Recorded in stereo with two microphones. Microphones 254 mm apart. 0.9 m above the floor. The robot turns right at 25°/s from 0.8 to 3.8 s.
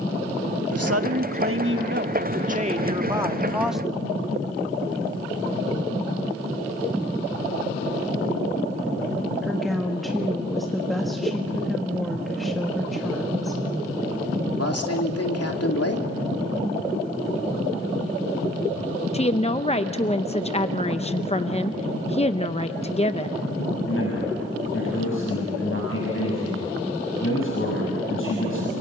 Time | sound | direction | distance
0.7 | a woman speaking | 75° right | 1.5 m
9.4 | a woman speaking | centre (ahead or behind) | 1.6 m
14.6 | a man speaking | 70° left (ahead or behind) | 2.5 m
19.1 | a woman speaking | 25° left (ahead or behind) | 0.7 m
23.9 | a man speaking | 55° left (ahead or behind) | 6.5 m